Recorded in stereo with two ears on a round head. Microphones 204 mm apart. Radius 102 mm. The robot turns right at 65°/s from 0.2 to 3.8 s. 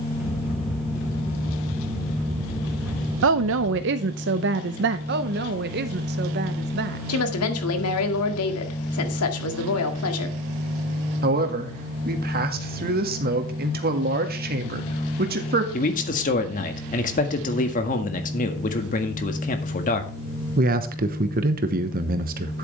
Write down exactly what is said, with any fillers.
Oh no, it isn't so bad as that. Oh no, it isn't so bad as that. She must eventually marry Lord David, since such was the royal pleasure. However, we passed through the smoke into a large chamber, which at first... He reached the store at night, and expected to leave for home the next noon, which would bring him to his camp before dark. We asked if we could interview the minister.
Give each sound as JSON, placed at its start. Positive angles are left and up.
{"t": 3.2, "sound": "a woman speaking", "azimuth_deg": -105, "distance_m": 0.6}
{"t": 5.1, "sound": "a woman speaking", "side_deg": -50, "distance_m": 0.7}
{"t": 7.1, "sound": "a woman speaking", "side_deg": 80, "distance_m": 2.0}
{"t": 11.2, "sound": "a man speaking", "side_deg": -45, "distance_m": 1.7}
{"t": 15.7, "sound": "a man speaking", "side_deg": 40, "distance_m": 1.6}
{"t": 20.6, "sound": "a man speaking", "side_deg": -45, "distance_m": 0.9}